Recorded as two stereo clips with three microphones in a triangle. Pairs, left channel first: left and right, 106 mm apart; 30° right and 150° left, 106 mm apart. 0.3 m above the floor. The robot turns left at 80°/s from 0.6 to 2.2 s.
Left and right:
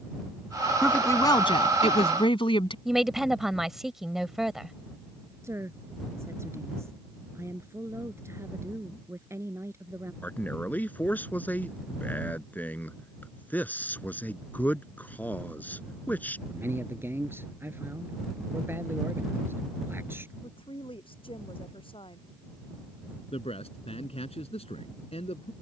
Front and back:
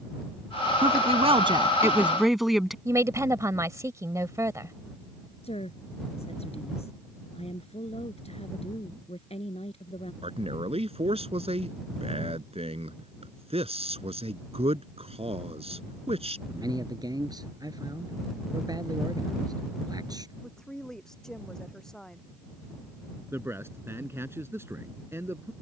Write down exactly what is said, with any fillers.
Perfectly well, Jack. It was bravely obtained. You may depend upon my seeking no further. Sir, said Sir Dinas, I am full loath to have ado with any knight of the realm. Ordinarily, force was a bad thing. But this was a good cause, which... Many of the gangs, I found, were badly organized. Which... With three leaps, Jim was at her side. The breast then catches the string, and the...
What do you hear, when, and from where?
0.8 s a woman speaking: 175° left; by 2.8 s 60° left
2.9 s a woman speaking: 175° right
5.4 s a woman speaking: 25° right
10.2 s a man speaking: 165° left
16.5 s a man speaking: 160° right
20.4 s a woman speaking: 55° left
23.3 s a man speaking: 85° left